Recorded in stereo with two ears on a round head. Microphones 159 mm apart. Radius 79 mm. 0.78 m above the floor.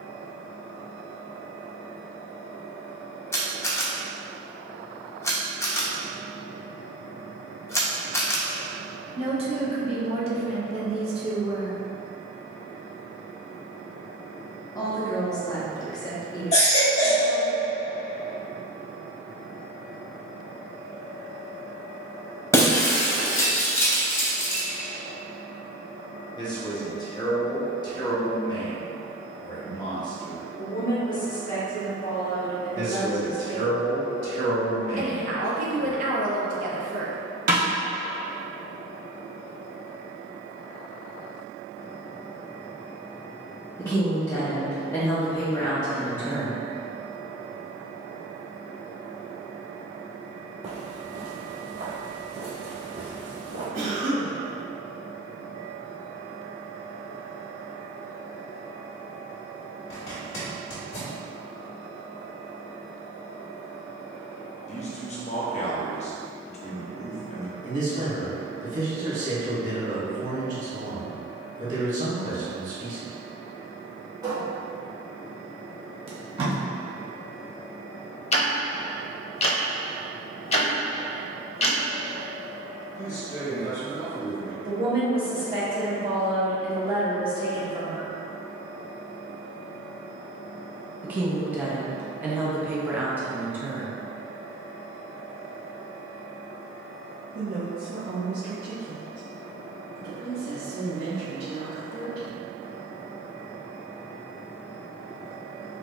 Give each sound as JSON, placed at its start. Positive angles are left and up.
{"t": 3.3, "sound": "a camera shutter", "side_deg": 15, "distance_m": 0.5}
{"t": 9.2, "sound": "a woman speaking", "side_deg": -35, "distance_m": 0.8}
{"t": 14.8, "sound": "a woman speaking", "side_deg": 20, "distance_m": 0.8}
{"t": 16.5, "sound": "a baby crying", "side_deg": 40, "distance_m": 1.3}
{"t": 22.5, "sound": "breaking glass", "side_deg": 15, "distance_m": 0.7}
{"t": 26.4, "sound": "a man speaking", "side_deg": 25, "distance_m": 1.0}
{"t": 30.6, "sound": "a woman speaking", "side_deg": 50, "distance_m": 1.5}
{"t": 32.8, "sound": "a man speaking", "side_deg": -55, "distance_m": 1.9}
{"t": 35.0, "sound": "a woman speaking", "side_deg": -50, "distance_m": 0.8}
{"t": 37.5, "sound": "a snare drum", "side_deg": -50, "distance_m": 1.3}
{"t": 43.8, "sound": "a woman speaking", "side_deg": 20, "distance_m": 0.8}
{"t": 50.6, "sound": "footsteps", "side_deg": -35, "distance_m": 1.2}
{"t": 53.7, "sound": "a cough", "side_deg": -50, "distance_m": 1.9}
{"t": 59.9, "sound": "a zipper", "side_deg": 70, "distance_m": 1.4}
{"t": 64.7, "sound": "a man speaking", "side_deg": 40, "distance_m": 0.8}
{"t": 67.6, "sound": "a man speaking", "side_deg": -45, "distance_m": 1.5}
{"t": 74.2, "sound": "a cupboard door", "side_deg": -20, "distance_m": 1.2}
{"t": 76.1, "sound": "tape being pulled", "side_deg": -30, "distance_m": 1.1}
{"t": 78.3, "sound": "ticking", "side_deg": 35, "distance_m": 0.6}
{"t": 83.0, "sound": "a man speaking", "side_deg": 60, "distance_m": 1.8}
{"t": 84.7, "sound": "a woman speaking", "side_deg": -30, "distance_m": 1.2}
{"t": 91.0, "sound": "a woman speaking", "side_deg": -10, "distance_m": 0.6}
{"t": 97.3, "sound": "a woman speaking", "side_deg": -50, "distance_m": 0.6}
{"t": 100.0, "sound": "a woman speaking", "side_deg": -65, "distance_m": 1.9}